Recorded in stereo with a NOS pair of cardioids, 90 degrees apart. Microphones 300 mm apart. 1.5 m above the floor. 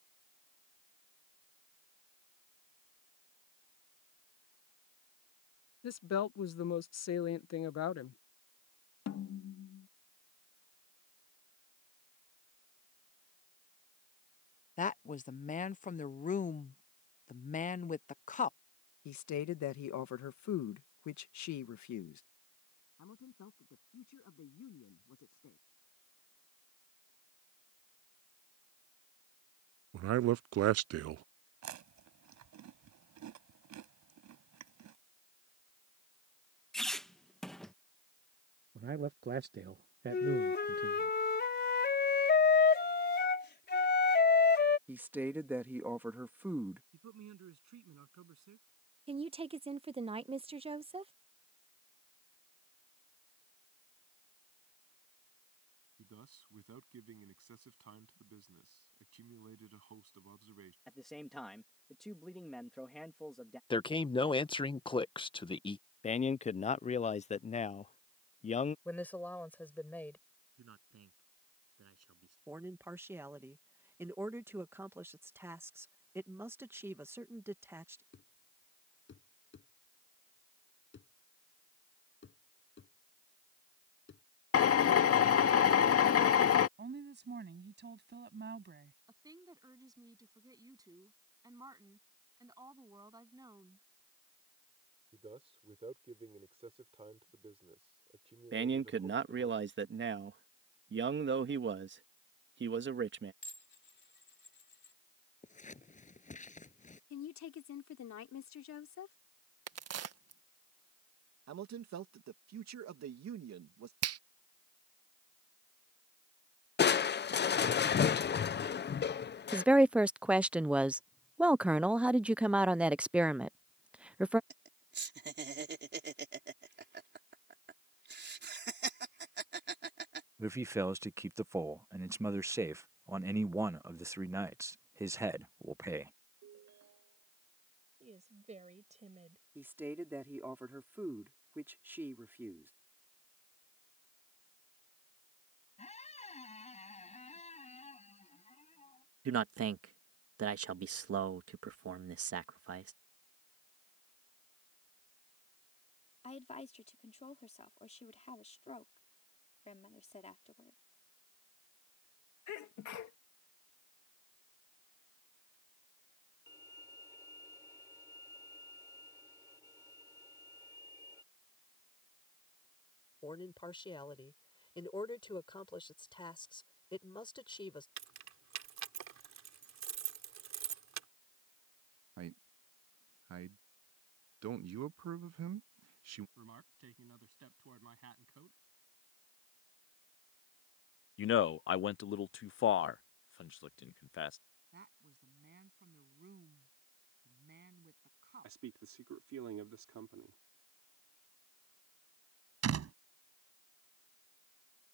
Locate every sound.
5.8 s a woman speaking: 60° left
9.1 s a snare drum: 60° left
14.8 s a woman speaking: 25° left
19.1 s a woman speaking: 70° left
23.0 s a man speaking: 65° left
29.9 s a man speaking: 55° right
31.6 s chewing: 70° right
36.7 s a squeak: straight ahead
38.8 s a man speaking: 35° right
40.1 s a flute: 35° left
44.9 s a woman speaking: 5° right
46.9 s a man speaking: 65° right
49.1 s a woman speaking: 20° right
56.0 s a man speaking: 55° right
60.9 s a man speaking: straight ahead
63.7 s a man speaking: 15° left
66.0 s a man speaking: 25° left
68.8 s a woman speaking: 5° left
70.6 s a man speaking: 55° right
72.5 s a man speaking: 10° right
78.1 s a thud: 40° left
84.5 s a drill: 50° left
86.8 s a woman speaking: 35° right
89.1 s a woman speaking: 10° right
95.1 s a man speaking: 20° right
98.5 s a man speaking: 40° right
103.4 s dishes clattering: 40° left
105.4 s scissors: 25° left
107.1 s a woman speaking: 65° left
109.7 s a crack: 55° right
111.5 s a man speaking: 60° right
114.0 s a finger snap: 55° right
116.8 s crushing: 35° left
119.5 s a woman speaking: 5° right
124.5 s laughter: 35° right
130.4 s a man speaking: 10° right
136.4 s a ringtone: 65° right
138.0 s a woman speaking: 20° right
139.6 s a woman speaking: 5° right
145.8 s a squeak: 20° left
149.2 s a man speaking: 50° right
156.2 s a woman speaking: 20° left
162.5 s a sneeze: 65° left
166.5 s a violin: 10° left
173.2 s a man speaking: 15° left
178.0 s keys jangling: 65° right
182.2 s a man speaking: 60° right
186.4 s a man speaking: 55° right
191.2 s a man speaking: 45° left
194.7 s a woman speaking: 35° right
198.4 s a man speaking: 65° right
202.6 s a door slam: 55° right